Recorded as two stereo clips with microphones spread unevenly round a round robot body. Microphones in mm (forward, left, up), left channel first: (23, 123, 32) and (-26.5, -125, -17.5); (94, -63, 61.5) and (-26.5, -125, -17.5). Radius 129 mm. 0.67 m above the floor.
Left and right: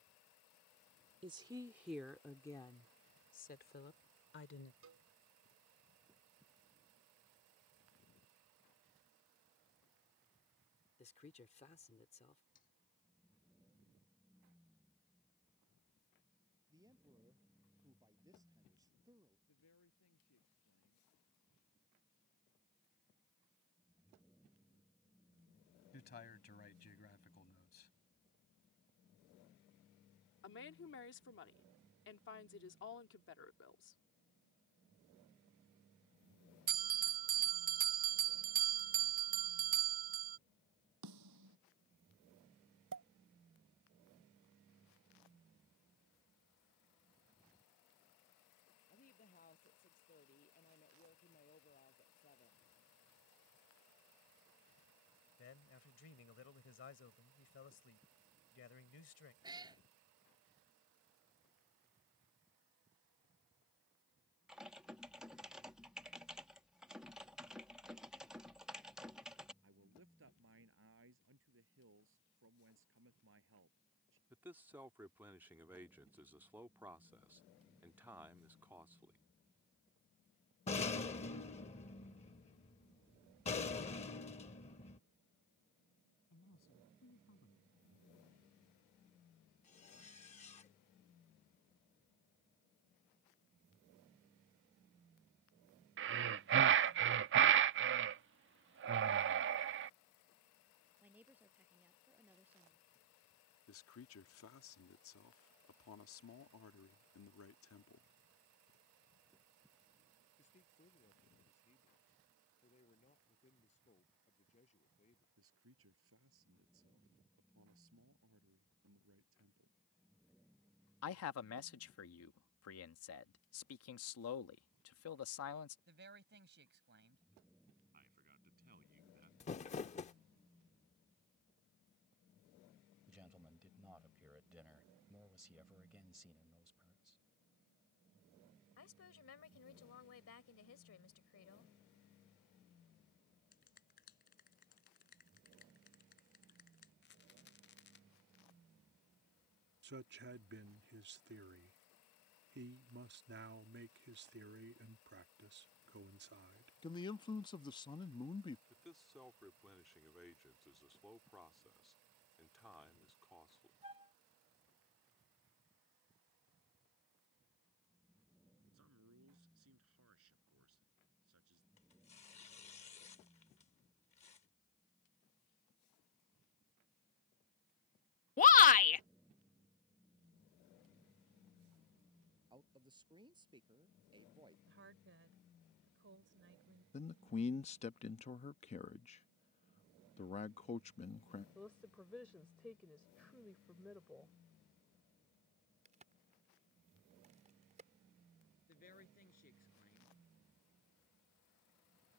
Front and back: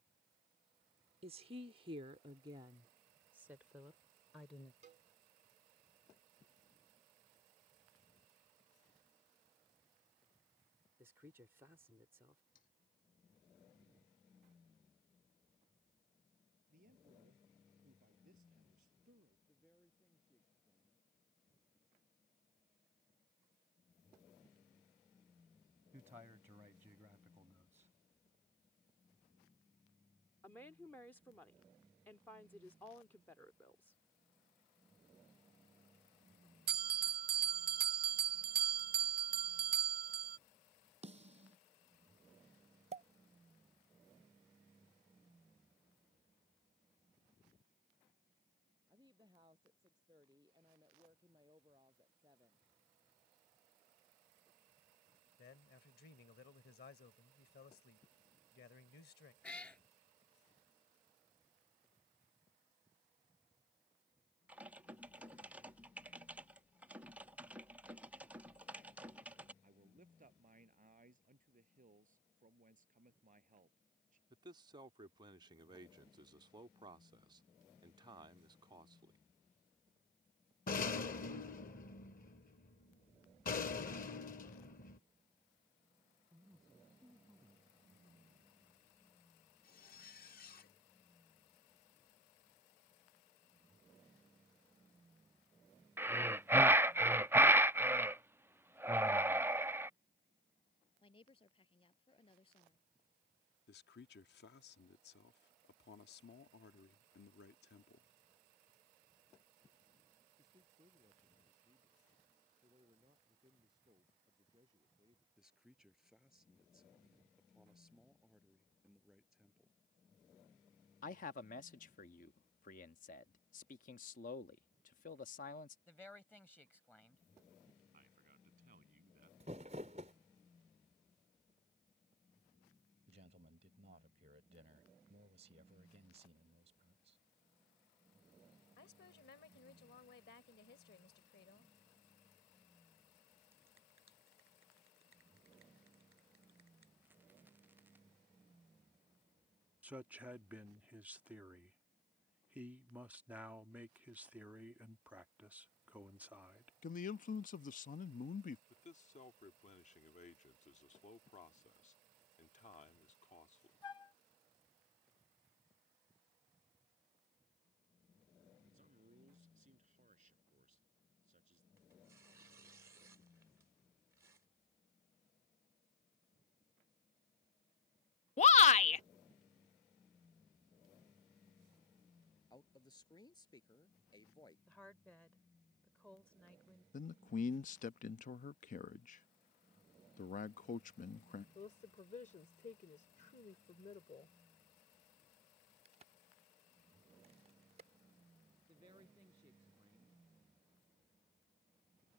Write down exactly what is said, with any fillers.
"Is he here again?" said Philip. "I didn't." This creature fastened itself. The Emperor, who by this time was thorough, the very thing she explains. You're tired to write geographical notes. A man who marries for money and finds it is all in Confederate bills. I leave the house at six thirty and I'm at work in my overalls at seven. Then, after dreaming a little with his eyes open, he fell asleep, gathering new strength. Unto the hills from whence cometh my help. But this self-replenishing of agents is a slow process, and time is costly. Are packing up for another summer. This creature fastened itself upon a small artery in the right temple. To speak further of them is needless, for they were not within the scope of the Jesuit bathing. This creature fastened itself upon a small artery in the right temple. I have a message for you, Brienne said, speaking slowly to fill the silence. The very thing, she exclaimed. I forgot to tell you that. The gentleman did not appear at dinner, nor was he ever again seen in those parts. I suppose your memory can reach a long way back into history, Mister Friedel. Such had been his theory. He must now make his theory and practice coincide. Can the influence of the sun and moon be... But this self-replenishing of agents is a slow process, and time is costly. Some rules seemed harsh, of course, such as... Why? Out of the screen speaker, a voice. The hard bed, the cold night wind. Then the Queen stepped into her carriage. The rag coachman cracked. The list of provisions taken is truly formidable. The very thing, she exclaimed.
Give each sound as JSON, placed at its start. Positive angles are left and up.
{"t": 1.2, "sound": "a woman speaking", "azimuth_deg": -165}
{"t": 4.8, "sound": "a cowbell", "azimuth_deg": -135}
{"t": 11.0, "sound": "a man speaking", "azimuth_deg": 145}
{"t": 12.6, "sound": "sawing", "azimuth_deg": 20}
{"t": 16.7, "sound": "a man speaking", "azimuth_deg": 180}
{"t": 19.5, "sound": "a woman speaking", "azimuth_deg": 105}
{"t": 25.9, "sound": "a man speaking", "azimuth_deg": 135}
{"t": 30.4, "sound": "a woman speaking", "azimuth_deg": 125}
{"t": 36.7, "sound": "a bell", "azimuth_deg": -155}
{"t": 41.0, "sound": "a snare drum", "azimuth_deg": -115}
{"t": 42.9, "sound": "a pop", "azimuth_deg": -140}
{"t": 48.9, "sound": "a woman speaking", "azimuth_deg": 135}
{"t": 55.4, "sound": "a man speaking", "azimuth_deg": 35}
{"t": 59.4, "sound": "a cat meowing", "azimuth_deg": -20}
{"t": 64.5, "sound": "typing on a keyboard", "azimuth_deg": -175}
{"t": 69.6, "sound": "a man speaking", "azimuth_deg": -140}
{"t": 74.3, "sound": "a man speaking", "azimuth_deg": -175}
{"t": 80.7, "sound": "a rattle", "azimuth_deg": 15}
{"t": 86.3, "sound": "a man speaking", "azimuth_deg": 120}
{"t": 89.6, "sound": "a zipper", "azimuth_deg": 10}
{"t": 96.0, "sound": "breathing", "azimuth_deg": -110}
{"t": 101.0, "sound": "a woman speaking", "azimuth_deg": -15}
{"t": 103.7, "sound": "a man speaking", "azimuth_deg": 45}
{"t": 110.4, "sound": "a man speaking", "azimuth_deg": 140}
{"t": 115.4, "sound": "a man speaking", "azimuth_deg": -65}
{"t": 121.0, "sound": "a man speaking", "azimuth_deg": 80}
{"t": 125.9, "sound": "a woman speaking", "azimuth_deg": -55}
{"t": 127.9, "sound": "a man speaking", "azimuth_deg": -155}
{"t": 129.4, "sound": "crumpling", "azimuth_deg": 140}
{"t": 133.1, "sound": "a man speaking", "azimuth_deg": 175}
{"t": 138.8, "sound": "a woman speaking", "azimuth_deg": 45}
{"t": 143.5, "sound": "a finger snap", "azimuth_deg": 130}
{"t": 147.0, "sound": "a rattle", "azimuth_deg": 125}
{"t": 149.8, "sound": "a man speaking", "azimuth_deg": -105}
{"t": 156.8, "sound": "a man speaking", "azimuth_deg": 5}
{"t": 158.7, "sound": "a man speaking", "azimuth_deg": -15}
{"t": 163.8, "sound": "a flute", "azimuth_deg": -40}
{"t": 168.7, "sound": "a man speaking", "azimuth_deg": -130}
{"t": 171.8, "sound": "tearing paper", "azimuth_deg": 145}
{"t": 178.4, "sound": "a shout", "azimuth_deg": 65}
{"t": 182.5, "sound": "a man speaking", "azimuth_deg": -30}
{"t": 184.7, "sound": "a woman speaking", "azimuth_deg": -60}
{"t": 186.9, "sound": "a man speaking", "azimuth_deg": 30}
{"t": 191.6, "sound": "a woman speaking", "azimuth_deg": -10}
{"t": 195.8, "sound": "a crack", "azimuth_deg": -160}
{"t": 198.7, "sound": "a woman speaking", "azimuth_deg": 135}